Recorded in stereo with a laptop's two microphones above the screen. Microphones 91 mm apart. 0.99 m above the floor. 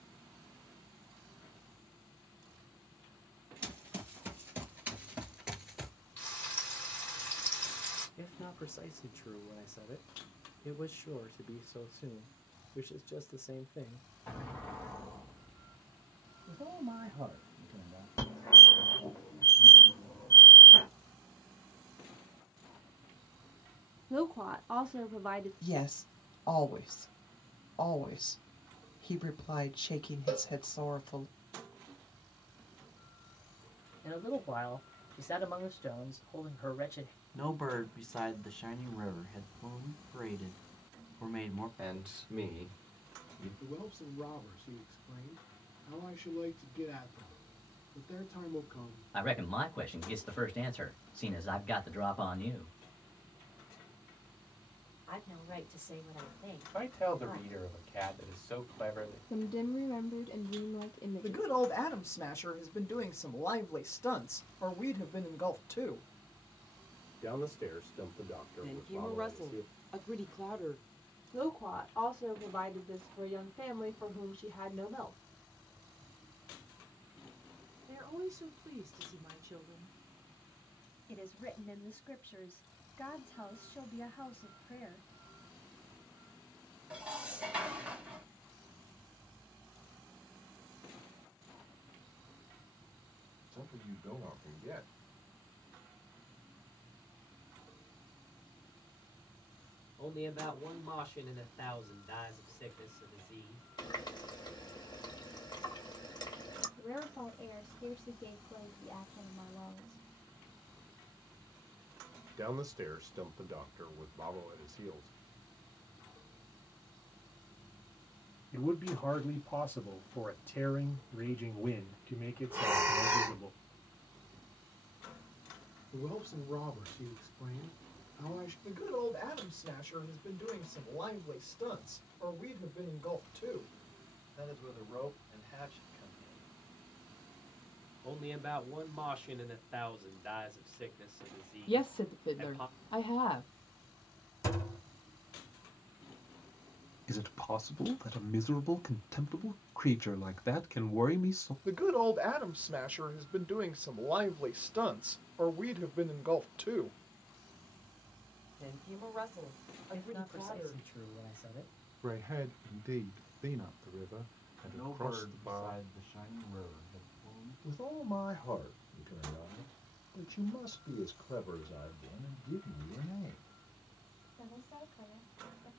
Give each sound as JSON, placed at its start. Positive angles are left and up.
{"t": 3.6, "sound": "running footsteps", "side_deg": -30, "distance_m": 1.4}
{"t": 6.2, "sound": "frying", "side_deg": 25, "distance_m": 2.0}
{"t": 8.2, "sound": "a man speaking", "side_deg": 30, "distance_m": 0.6}
{"t": 14.3, "sound": "an explosion", "side_deg": 20, "distance_m": 1.0}
{"t": 16.5, "sound": "a man speaking", "side_deg": -60, "distance_m": 0.6}
{"t": 18.2, "sound": "a fire alarm", "side_deg": 30, "distance_m": 1.5}
{"t": 24.1, "sound": "a woman speaking", "side_deg": -10, "distance_m": 0.5}
{"t": 25.6, "sound": "a woman speaking", "side_deg": 65, "distance_m": 1.0}
{"t": 30.3, "sound": "a cowbell", "side_deg": 55, "distance_m": 1.5}
{"t": 34.0, "sound": "a man speaking", "side_deg": 30, "distance_m": 0.8}
{"t": 37.3, "sound": "a man speaking", "side_deg": 5, "distance_m": 0.8}
{"t": 41.8, "sound": "a man speaking", "side_deg": -10, "distance_m": 1.3}
{"t": 43.6, "sound": "a man speaking", "side_deg": 30, "distance_m": 1.9}
{"t": 49.1, "sound": "a man speaking", "side_deg": 15, "distance_m": 1.1}
{"t": 55.1, "sound": "a woman speaking", "side_deg": 20, "distance_m": 1.9}
{"t": 56.7, "sound": "a man speaking", "side_deg": 15, "distance_m": 1.7}
{"t": 59.3, "sound": "a woman speaking", "side_deg": 55, "distance_m": 0.5}
{"t": 61.2, "sound": "a woman speaking", "side_deg": 30, "distance_m": 0.8}
{"t": 67.2, "sound": "a man speaking", "side_deg": 30, "distance_m": 1.5}
{"t": 68.6, "sound": "a woman speaking", "side_deg": 5, "distance_m": 0.5}
{"t": 71.3, "sound": "a woman speaking", "side_deg": 15, "distance_m": 2.0}
{"t": 77.9, "sound": "a woman speaking", "side_deg": -35, "distance_m": 0.6}
{"t": 81.1, "sound": "a woman speaking", "side_deg": 20, "distance_m": 0.7}
{"t": 86.9, "sound": "dishes clattering", "side_deg": -10, "distance_m": 0.6}
{"t": 93.5, "sound": "a man speaking", "side_deg": -20, "distance_m": 1.5}
{"t": 100.0, "sound": "a man speaking", "side_deg": 25, "distance_m": 2.0}
{"t": 103.8, "sound": "a running tap", "side_deg": 55, "distance_m": 0.7}
{"t": 106.8, "sound": "a woman speaking", "side_deg": 15, "distance_m": 1.4}
{"t": 112.4, "sound": "a man speaking", "side_deg": -40, "distance_m": 0.6}
{"t": 118.5, "sound": "a man speaking", "side_deg": 20, "distance_m": 0.8}
{"t": 122.5, "sound": "breathing", "side_deg": -25, "distance_m": 0.8}
{"t": 125.9, "sound": "a man speaking", "side_deg": 25, "distance_m": 2.0}
{"t": 128.6, "sound": "a woman speaking", "side_deg": 20, "distance_m": 1.8}
{"t": 134.4, "sound": "a man speaking", "side_deg": 0, "distance_m": 1.6}
{"t": 138.0, "sound": "a man speaking", "side_deg": -10, "distance_m": 0.6}
{"t": 141.7, "sound": "a woman speaking", "side_deg": 70, "distance_m": 0.6}
{"t": 144.4, "sound": "a thud", "side_deg": 35, "distance_m": 1.7}
{"t": 147.1, "sound": "a man speaking", "side_deg": 30, "distance_m": 0.6}
{"t": 151.7, "sound": "a woman speaking", "side_deg": -15, "distance_m": 0.7}
{"t": 158.6, "sound": "a woman speaking", "side_deg": -30, "distance_m": 1.5}
{"t": 159.9, "sound": "a man speaking", "side_deg": 20, "distance_m": 1.0}
{"t": 162.0, "sound": "a man speaking", "side_deg": -30, "distance_m": 0.5}
{"t": 164.7, "sound": "a man speaking", "side_deg": 20, "distance_m": 2.0}
{"t": 167.6, "sound": "a man speaking", "side_deg": 45, "distance_m": 1.0}
{"t": 174.4, "sound": "a woman speaking", "side_deg": 75, "distance_m": 1.5}